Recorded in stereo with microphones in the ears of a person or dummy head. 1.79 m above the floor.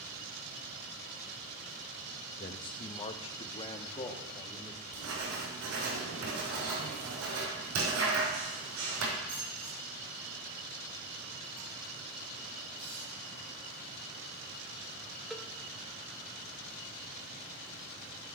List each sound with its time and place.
2.4 s a man speaking: 20° left (ahead or behind), 0.5 m; by 4.8 s 25° left (ahead or behind), 1.9 m
4.9 s writing: 70° right (ahead or behind), 5 m
9.3 s a squeak: 70° right (ahead or behind), 6 m
15.3 s a cowbell: centre (ahead or behind), 0.6 m